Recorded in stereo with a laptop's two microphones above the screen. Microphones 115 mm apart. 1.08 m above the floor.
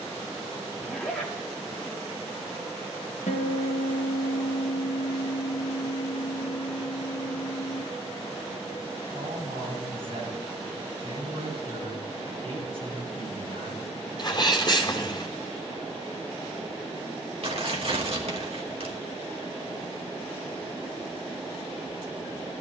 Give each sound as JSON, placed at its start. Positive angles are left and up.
{"t": 0.8, "sound": "a zipper", "side_deg": 5, "distance_m": 1.8}
{"t": 3.3, "sound": "a guitar", "side_deg": 75, "distance_m": 1.1}
{"t": 9.1, "sound": "a man speaking", "side_deg": -50, "distance_m": 6.0}
{"t": 14.2, "sound": "a sneeze", "side_deg": 40, "distance_m": 2.5}
{"t": 17.4, "sound": "tearing paper", "side_deg": -55, "distance_m": 2.0}